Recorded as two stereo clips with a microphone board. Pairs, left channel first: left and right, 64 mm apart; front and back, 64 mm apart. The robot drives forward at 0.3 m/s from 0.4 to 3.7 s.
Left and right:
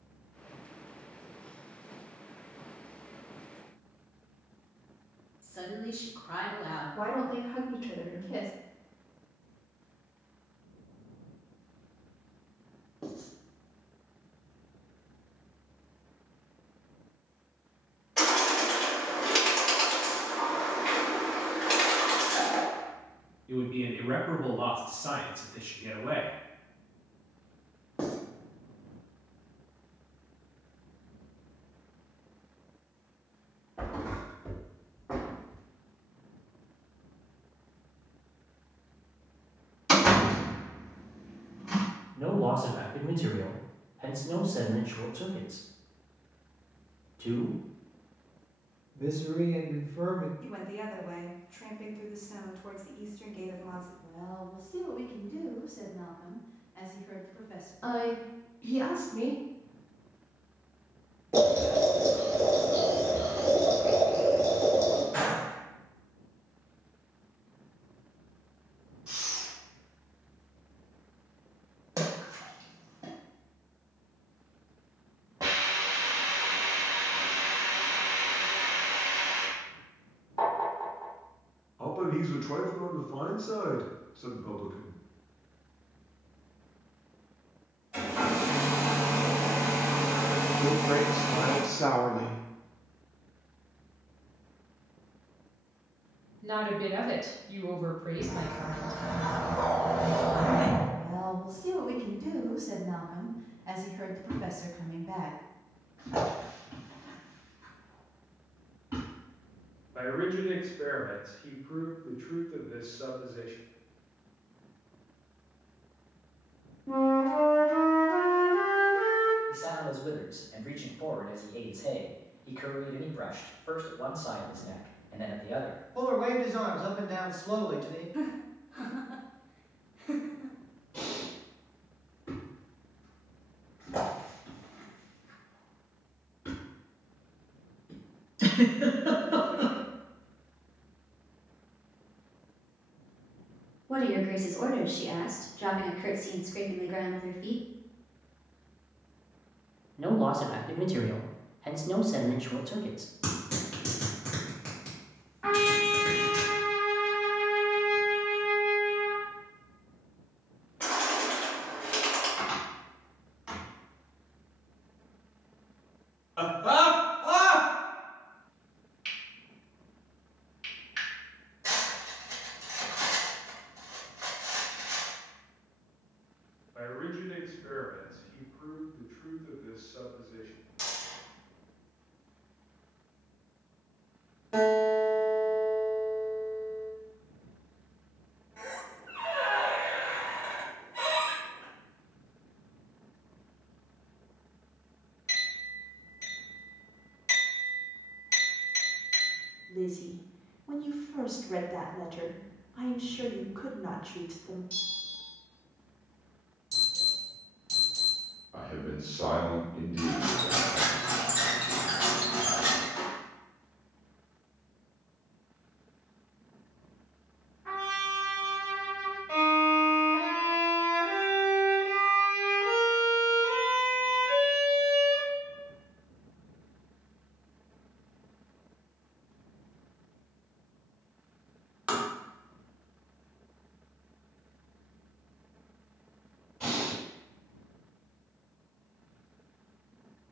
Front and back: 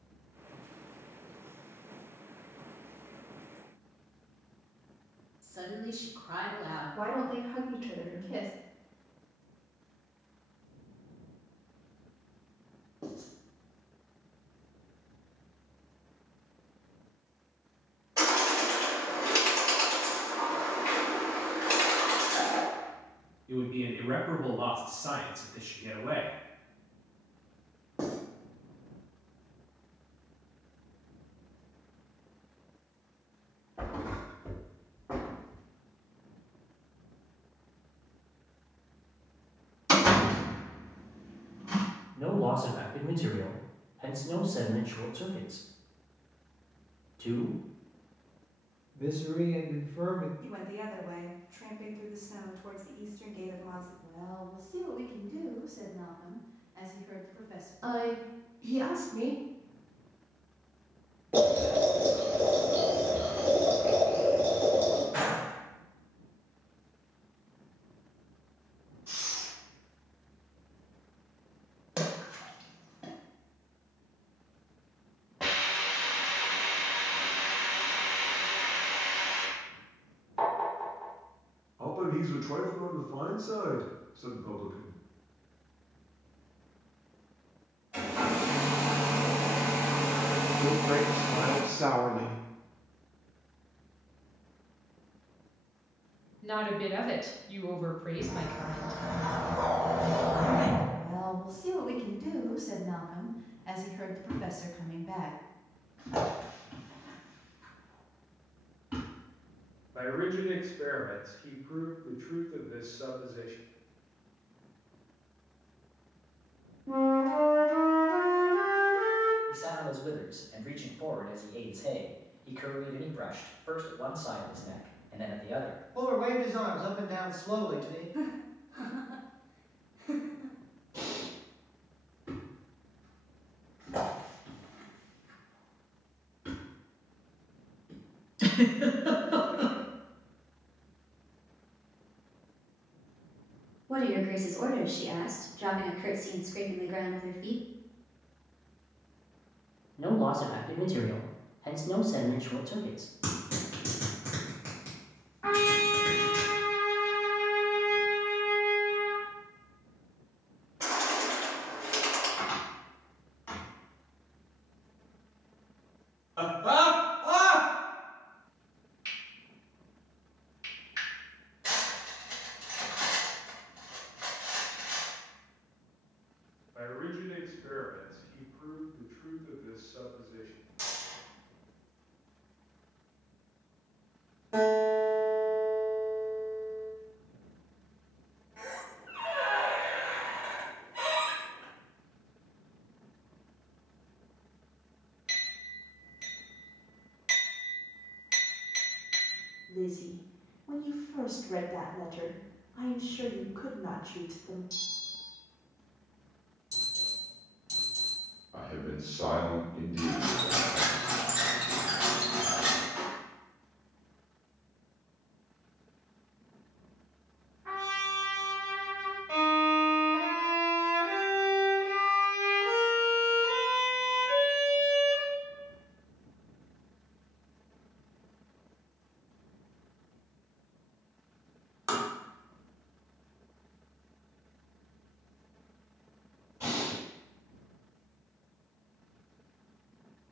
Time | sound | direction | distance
5.4 | a woman speaking | 155° left | 0.9 m
6.9 | a woman speaking | 110° left | 1.2 m
13.0 | writing | 175° left | 0.7 m
18.2 | a bird | 175° left | 1.8 m
23.5 | a man speaking | 150° right | 0.7 m
28.0 | writing | 160° left | 0.8 m
33.8 | a thud | 175° left | 1.2 m
39.9 | a door slam | straight behind | 1.7 m
42.1 | a man speaking | 145° right | 1.0 m
49.0 | a man speaking | 115° right | 0.6 m
50.4 | a woman speaking | 170° left | 0.9 m
54.0 | a woman speaking | 155° left | 1.0 m
57.8 | a woman speaking | 150° left | 0.9 m
61.3 | boiling | 125° right | 0.6 m
65.1 | a gunshot | 150° left | 1.3 m
69.1 | breathing | 160° right | 1.0 m
72.0 | a splash | 105° right | 0.9 m
75.4 | a hiss | 95° right | 0.7 m
80.4 | tapping | 95° left | 0.7 m
81.8 | a man speaking | 165° left | 0.7 m
87.9 | a hair dryer | 140° right | 1.4 m
90.6 | a man speaking | 120° left | 0.6 m
96.4 | a woman speaking | 85° right | 0.5 m
98.2 | a whoosh | 175° right | 1.3 m
100.9 | a woman speaking | 90° right | 0.7 m
104.3 | a thud | 125° right | 1.4 m
110.0 | a man speaking | 165° right | 1.1 m
116.9 | a flute | 150° left | 0.7 m
119.5 | a man speaking | 125° left | 1.5 m
126.0 | a man speaking | 175° left | 1.7 m
128.1 | laughter | 165° right | 0.6 m
130.9 | breathing | 155° left | 1.2 m
132.3 | a thud | 130° left | 1.4 m
138.4 | a giggle | 110° right | 1.1 m
143.9 | a woman speaking | 145° left | 1.1 m
150.0 | a man speaking | straight ahead | 0.5 m
153.2 | tearing paper | 160° left | 1.0 m
155.4 | a trumpet | straight ahead | 0.8 m
160.8 | a bird | 150° left | 1.0 m
162.4 | a cupboard door | 25° right | 0.9 m
166.4 | a scream | 165° left | 1.8 m
169.1 | cutlery clinking | 175° left | 1.9 m
171.6 | cutlery clinking | 110° right | 0.8 m
176.8 | a man speaking | 165° left | 1.7 m
180.8 | a dropped coin | 165° left | 1.1 m
184.5 | a guitar | 170° left | 0.8 m
188.6 | a squeak | 130° left | 0.8 m
195.3 | a clink | 110° left | 1.3 m
199.7 | a woman speaking | 5° left | 0.7 m
204.7 | a bell | 25° left | 0.6 m
206.7 | an alarm | 175° left | 1.9 m
208.5 | a man speaking | 155° right | 1.1 m
210.0 | cutlery clinking | 125° right | 0.5 m
212.9 | a pop | 110° left | 0.6 m
217.7 | a trumpet | 155° left | 1.5 m
219.3 | a violin | 140° left | 1.3 m
231.9 | tapping | 155° right | 0.6 m
236.6 | breathing | 165° left | 1.9 m